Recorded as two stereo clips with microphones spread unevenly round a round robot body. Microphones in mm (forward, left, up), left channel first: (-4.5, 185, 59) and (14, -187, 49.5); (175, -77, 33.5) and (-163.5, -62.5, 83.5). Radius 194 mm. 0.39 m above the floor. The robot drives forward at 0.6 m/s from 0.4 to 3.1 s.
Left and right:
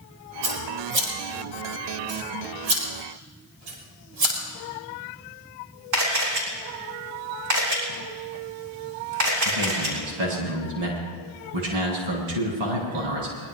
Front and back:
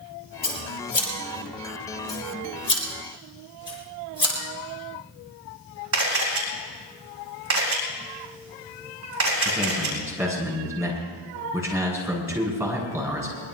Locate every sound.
0.4 s scissors: 65° right, 7.5 m; by 4.3 s 80° right, 7 m
5.9 s a camera shutter: 135° right, 7 m
9.4 s a man speaking: 100° right, 8 m